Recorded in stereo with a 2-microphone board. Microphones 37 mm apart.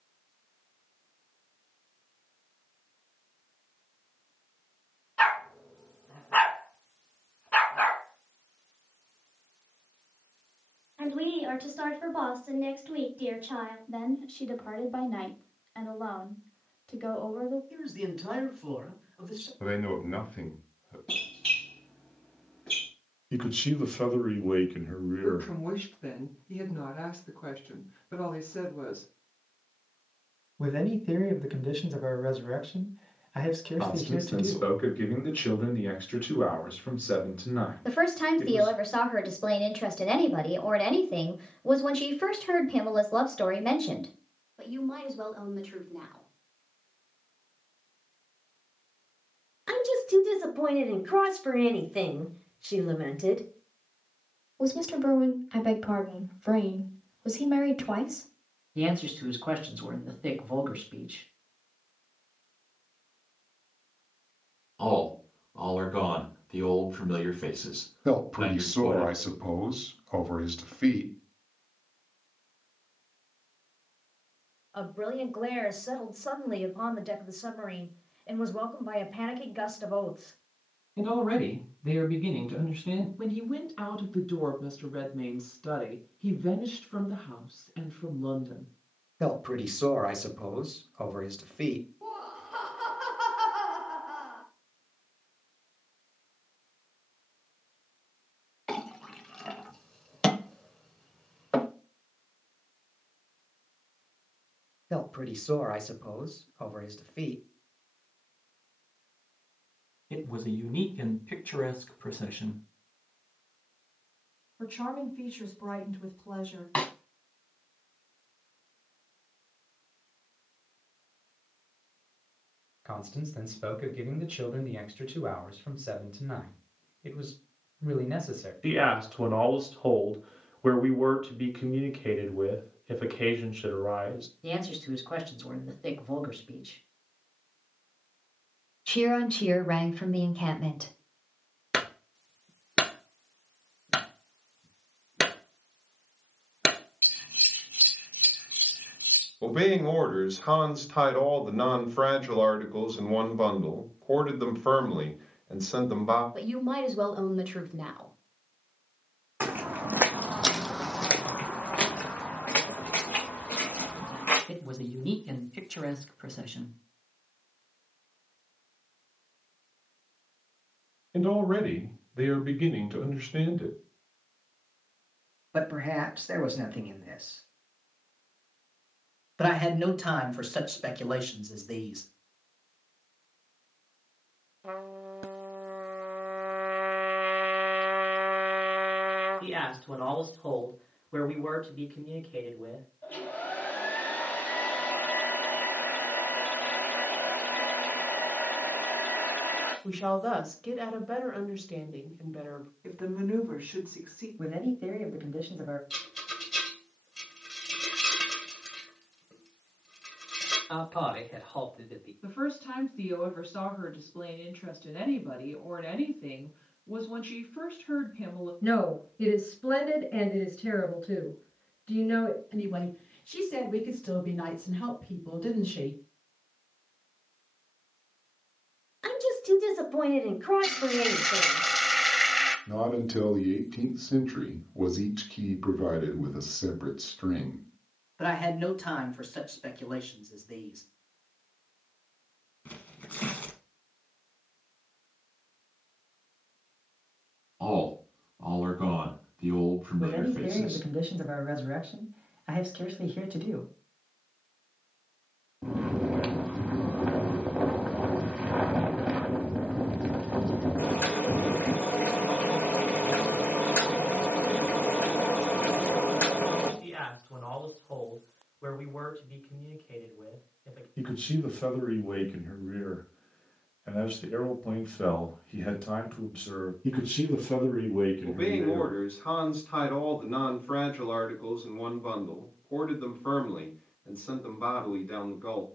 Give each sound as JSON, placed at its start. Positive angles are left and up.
{"t": 5.2, "sound": "a dog barking", "side_deg": 40, "distance_m": 1.4}
{"t": 11.0, "sound": "a woman speaking", "side_deg": -50, "distance_m": 2.5}
{"t": 13.9, "sound": "a woman speaking", "side_deg": 25, "distance_m": 1.4}
{"t": 17.7, "sound": "a man speaking", "side_deg": -15, "distance_m": 2.5}
{"t": 19.6, "sound": "a man speaking", "side_deg": 45, "distance_m": 1.4}
{"t": 21.1, "sound": "a squeak", "side_deg": 30, "distance_m": 3.5}
{"t": 23.3, "sound": "a man speaking", "side_deg": 25, "distance_m": 0.9}
{"t": 25.2, "sound": "a woman speaking", "side_deg": 60, "distance_m": 3.0}
{"t": 30.6, "sound": "a man speaking", "side_deg": 5, "distance_m": 1.7}
{"t": 33.8, "sound": "a man speaking", "side_deg": 45, "distance_m": 3.0}
{"t": 37.9, "sound": "a woman speaking", "side_deg": 15, "distance_m": 0.9}
{"t": 44.6, "sound": "a woman speaking", "side_deg": -10, "distance_m": 2.0}
{"t": 49.7, "sound": "a woman speaking", "side_deg": -15, "distance_m": 1.0}
{"t": 54.6, "sound": "a woman speaking", "side_deg": -15, "distance_m": 1.4}
{"t": 58.8, "sound": "a man speaking", "side_deg": -40, "distance_m": 1.8}
{"t": 64.8, "sound": "a man speaking", "side_deg": 30, "distance_m": 3.0}
{"t": 68.0, "sound": "a man speaking", "side_deg": -20, "distance_m": 1.0}
{"t": 74.7, "sound": "a woman speaking", "side_deg": 0, "distance_m": 0.9}
{"t": 81.0, "sound": "a man speaking", "side_deg": 10, "distance_m": 2.0}
{"t": 83.2, "sound": "a woman speaking", "side_deg": 20, "distance_m": 3.0}
{"t": 89.2, "sound": "a man speaking", "side_deg": -15, "distance_m": 1.0}
{"t": 92.0, "sound": "laughter", "side_deg": -15, "distance_m": 1.3}
{"t": 98.7, "sound": "a clink", "side_deg": 15, "distance_m": 0.6}
{"t": 104.9, "sound": "a man speaking", "side_deg": 20, "distance_m": 0.9}
{"t": 110.1, "sound": "a man speaking", "side_deg": 60, "distance_m": 1.6}
{"t": 114.6, "sound": "a woman speaking", "side_deg": 45, "distance_m": 2.5}
{"t": 116.8, "sound": "a snare drum", "side_deg": 40, "distance_m": 0.5}
{"t": 122.8, "sound": "a man speaking", "side_deg": -35, "distance_m": 1.5}
{"t": 128.6, "sound": "a man speaking", "side_deg": -15, "distance_m": 1.6}
{"t": 134.4, "sound": "a man speaking", "side_deg": -5, "distance_m": 1.7}
{"t": 138.9, "sound": "a woman speaking", "side_deg": 30, "distance_m": 1.0}
{"t": 141.7, "sound": "a clunk", "side_deg": 20, "distance_m": 0.8}
{"t": 147.0, "sound": "scissors", "side_deg": -60, "distance_m": 1.2}
{"t": 149.4, "sound": "a man speaking", "side_deg": -5, "distance_m": 1.0}
{"t": 156.3, "sound": "a woman speaking", "side_deg": -25, "distance_m": 0.9}
{"t": 159.4, "sound": "footsteps", "side_deg": -75, "distance_m": 1.1}
{"t": 164.5, "sound": "a man speaking", "side_deg": -20, "distance_m": 1.2}
{"t": 171.1, "sound": "a man speaking", "side_deg": -10, "distance_m": 1.1}
{"t": 175.5, "sound": "a man speaking", "side_deg": -45, "distance_m": 1.7}
{"t": 179.4, "sound": "a man speaking", "side_deg": -10, "distance_m": 1.3}
{"t": 184.6, "sound": "a trumpet", "side_deg": -40, "distance_m": 0.5}
{"t": 189.4, "sound": "a man speaking", "side_deg": 30, "distance_m": 4.0}
{"t": 193.0, "sound": "a hair dryer", "side_deg": 60, "distance_m": 1.3}
{"t": 199.8, "sound": "a woman speaking", "side_deg": -5, "distance_m": 1.2}
{"t": 202.8, "sound": "a woman speaking", "side_deg": -55, "distance_m": 1.9}
{"t": 204.4, "sound": "a man speaking", "side_deg": -50, "distance_m": 1.4}
{"t": 205.9, "sound": "a rattle", "side_deg": 5, "distance_m": 1.8}
{"t": 210.7, "sound": "a man speaking", "side_deg": 35, "distance_m": 2.5}
{"t": 212.2, "sound": "a woman speaking", "side_deg": 45, "distance_m": 2.5}
{"t": 218.6, "sound": "a woman speaking", "side_deg": 55, "distance_m": 4.0}
{"t": 222.5, "sound": "a woman speaking", "side_deg": 35, "distance_m": 4.0}
{"t": 229.0, "sound": "a woman speaking", "side_deg": 15, "distance_m": 1.2}
{"t": 230.6, "sound": "frying", "side_deg": 10, "distance_m": 0.6}
{"t": 232.7, "sound": "a man speaking", "side_deg": 5, "distance_m": 1.4}
{"t": 238.2, "sound": "a man speaking", "side_deg": 20, "distance_m": 2.5}
{"t": 242.7, "sound": "tearing paper", "side_deg": 50, "distance_m": 1.0}
{"t": 247.6, "sound": "a man speaking", "side_deg": -40, "distance_m": 1.9}
{"t": 250.0, "sound": "a man speaking", "side_deg": -40, "distance_m": 1.9}
{"t": 255.6, "sound": "snoring", "side_deg": -30, "distance_m": 0.9}
{"t": 260.8, "sound": "boiling", "side_deg": 55, "distance_m": 3.0}
{"t": 266.8, "sound": "a man speaking", "side_deg": 35, "distance_m": 4.0}
{"t": 271.0, "sound": "a man speaking", "side_deg": 30, "distance_m": 1.0}
{"t": 276.8, "sound": "a man speaking", "side_deg": 20, "distance_m": 3.0}
{"t": 278.2, "sound": "a man speaking", "side_deg": 50, "distance_m": 3.0}